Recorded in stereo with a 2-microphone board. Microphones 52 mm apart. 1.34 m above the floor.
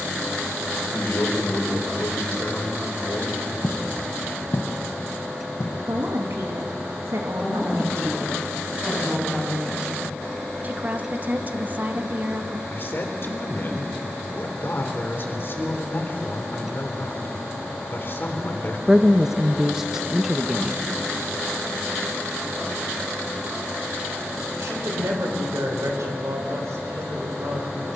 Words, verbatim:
Quindi dopo molto fare pizza da mano. Well, okay. Said Oliver. What about Dominic? He crouched the tent to the side of the arrow. He said to him, "What God bears conceals nothing until done." But someone had... Bergen was engaged to enter the game. She could never be very virgin.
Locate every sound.
0.9 s a man speaking: 60° left (ahead or behind), 4.5 m
3.6 s footsteps: 20° left (ahead or behind), 1.9 m; by 5.8 s 65° left (ahead or behind), 3.5 m
5.9 s a woman speaking: 80° right, 1.9 m
7.4 s a woman speaking: 15° right (ahead or behind), 9 m
10.6 s a woman speaking: 35° right (ahead or behind), 1.2 m
12.7 s a man speaking: 50° left (ahead or behind), 3.5 m
18.9 s a woman speaking: 10° right (ahead or behind), 0.9 m
24.6 s a woman speaking: 80° right, 5.5 m